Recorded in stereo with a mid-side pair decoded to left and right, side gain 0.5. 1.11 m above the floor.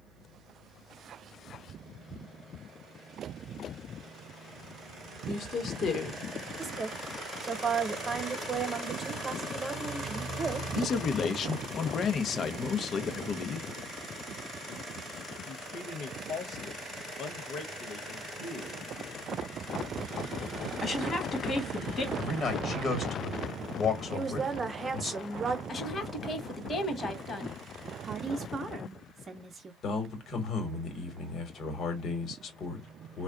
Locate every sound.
5.3 s a woman speaking: 55° left, 1.1 m
6.6 s a woman speaking: 30° right, 1.0 m
10.8 s a man speaking: 50° left, 0.6 m
15.5 s a man speaking: 70° left, 0.6 m
20.8 s a woman speaking: 45° left, 1.4 m
22.1 s a man speaking: 50° left, 1.4 m
24.1 s a woman speaking: 30° right, 0.8 m
25.7 s a woman speaking: 40° left, 1.2 m
28.0 s a woman speaking: 30° right, 0.6 m
29.8 s a man speaking: 55° left, 1.2 m